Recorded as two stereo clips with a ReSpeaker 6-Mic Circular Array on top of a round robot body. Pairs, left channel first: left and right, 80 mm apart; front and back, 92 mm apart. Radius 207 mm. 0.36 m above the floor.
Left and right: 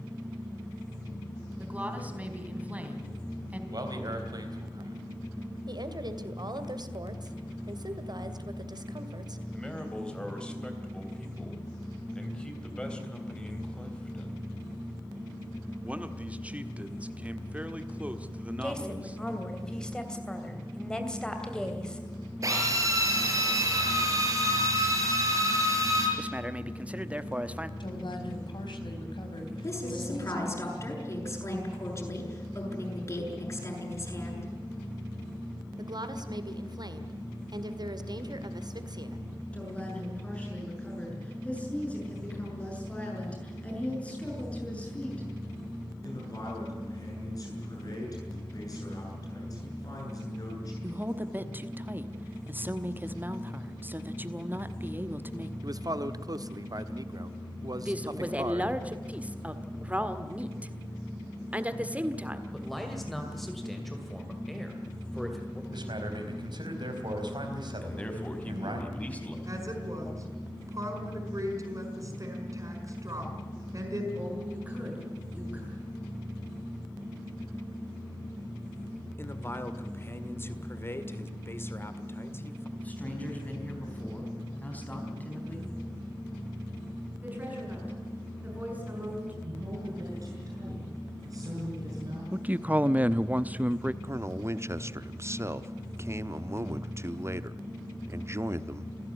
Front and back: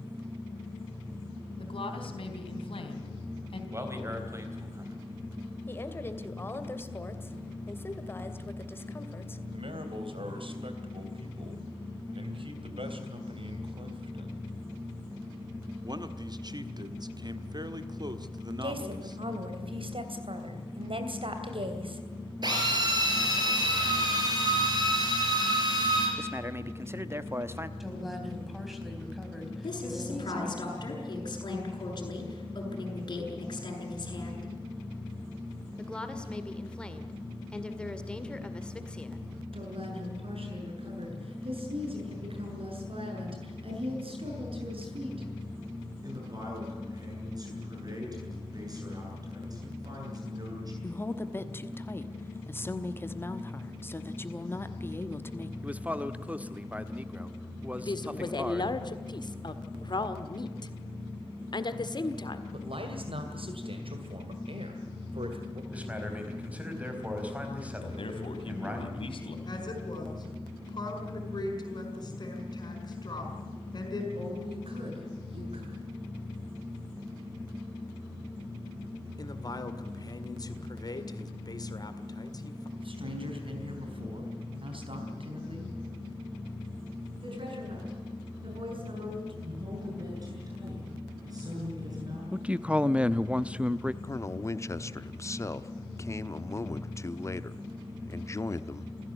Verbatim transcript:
The glottis may be inflamed, and... Well, the aeroplanes will come. He entered into all of their sports and sympathized with the discomforts. The Maribels are respectable people and keep the best company in Clifton. One of these chieftains came fairly close to the Nautilus. Gazed onward a few steps further, and then stopped to gaze. This matter may be considered, therefore, as fine. The lad had partially recovered. This is a surprise, Doctor, he exclaimed cordially, opening the gate and extending his hand. The glottis may be inflamed, and if there is danger of asphyxia. The lad had partially recovered. His sneezing had become less violent, and he had struggled to his feet. In the violent pangs who pervade his baser appetites, he finds no joy. You hold the bit too tight, and so make his mouth hard, so that you will not be able to make... He was followed closely by the Negro, who was This was a hard. large piece of raw meat, and at the same time... But light is not the substantial form of air, for if... This matter may be considered, therefore, as finally settled. Therefore, he right at least looked. As it was, Parliament agreed to let the stamp tax drop, and if only you could, you could. In the vile companions who pervade his baser appetites, he found... Strangers been here before. Now stop timidly. The treasure hunter, the voice of the moment, What do you call a man who wants to embrace? Colonel Winchester himself came a moment or two later and joined them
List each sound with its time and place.
1.6 s a woman speaking: 20° right, 3.5 m
3.7 s a man speaking: 125° right, 3.5 m
5.7 s a woman speaking: 65° right, 2.5 m
9.5 s a man speaking: 165° left, 3.5 m
15.8 s a man speaking: 160° right, 1.8 m
18.6 s a woman speaking: 170° left, 3 m
22.4 s a drill: 140° right, 5.5 m
26.2 s a man speaking: 150° right, 1.3 m
27.8 s a woman speaking: 90° left, 4.5 m
29.6 s a woman speaking: 40° left, 8 m
35.8 s a woman speaking: 80° right, 2 m
39.5 s a woman speaking: 165° left, 7 m
46.0 s a man speaking: 130° left, 9 m
50.8 s a woman speaking: 45° right, 1.6 m
55.6 s a man speaking: 110° right, 1.3 m
57.8 s a woman speaking: 20° right, 1.9 m
62.5 s a man speaking: straight behind, 2 m
65.7 s a man speaking: 105° right, 4.5 m
67.8 s a man speaking: 15° left, 4 m
69.5 s a woman speaking: 45° right, 5 m
74.1 s a woman speaking: 165° right, 7.5 m
79.2 s a man speaking: 35° left, 2 m
82.8 s a man speaking: 160° left, 4.5 m
87.2 s a woman speaking: 160° right, 7 m
89.4 s a woman speaking: 135° right, 7.5 m
92.3 s a man speaking: 125° right, 0.9 m
94.0 s a man speaking: 50° right, 1.1 m